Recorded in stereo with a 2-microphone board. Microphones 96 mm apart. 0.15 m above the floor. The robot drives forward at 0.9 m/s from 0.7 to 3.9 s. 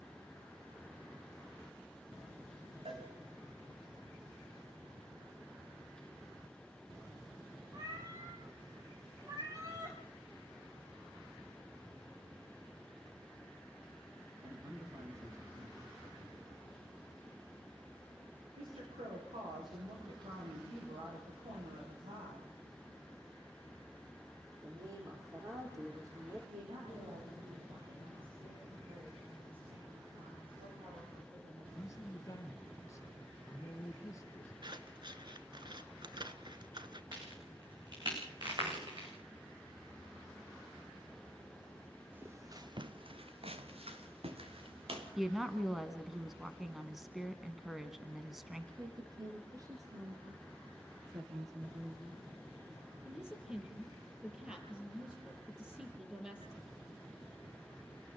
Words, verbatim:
Mister Crow paused and looked at Brownie Beaver out of the corner of his eye. The name of what I'll do is looking up. Using the diamonds and their history. He had not realized that he was walking on his spirit and courage, and that his strength was the In his opinion, the cat was a useful but deceitful domestic.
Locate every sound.
2.9 s a cowbell: 80° right, 8 m
7.7 s a cat meowing: 40° right (ahead or behind), 4 m
14.4 s a man speaking: 35° right (ahead or behind), 8 m
18.6 s a woman speaking: 85° right, 10 m
24.6 s a woman speaking: 35° right (ahead or behind), 6 m
26.5 s a woman speaking: 70° right (ahead or behind), 9.5 m
31.8 s a man speaking: 35° left (ahead or behind), 3 m
34.6 s scissors: 50° right (ahead or behind), 1.1 m
37.1 s a crack: 50° right (ahead or behind), 9 m
42.1 s footsteps: 20° right (ahead or behind), 1.5 m; by 45.0 s 75° right (ahead or behind), 4 m
45.2 s a woman speaking: 5° right (ahead or behind), 1.2 m
48.8 s a woman speaking: 40° right (ahead or behind), 3 m
53.0 s a woman speaking: 10° right (ahead or behind), 5 m